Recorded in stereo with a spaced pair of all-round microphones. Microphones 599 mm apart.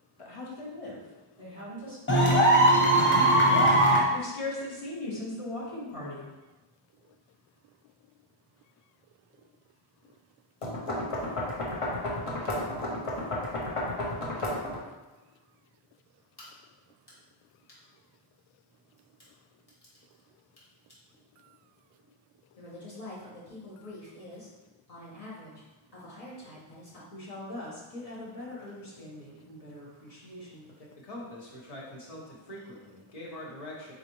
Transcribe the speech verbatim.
But how do they live? They haven't just... We've scarcely seen you since the walking party. The religious life of the people of Brief is, on an average, of a higher type than is found. We shall thus get at a better understanding and better appreciation of the compass, which I consulted frequently, gave our direction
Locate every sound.
0.2 s a woman speaking: 55° left (ahead or behind), 1.0 m
2.1 s a clap: 20° left (ahead or behind), 0.9 m
4.1 s a woman speaking: 60° left (ahead or behind), 1.5 m
10.6 s knocking: 60° left (ahead or behind), 0.9 m
16.4 s a crack: 40° left (ahead or behind), 1.4 m
22.6 s a woman speaking: 80° left, 1.5 m
27.1 s a woman speaking: 75° left (ahead or behind), 1.3 m
31.0 s a man speaking: 80° left, 1.3 m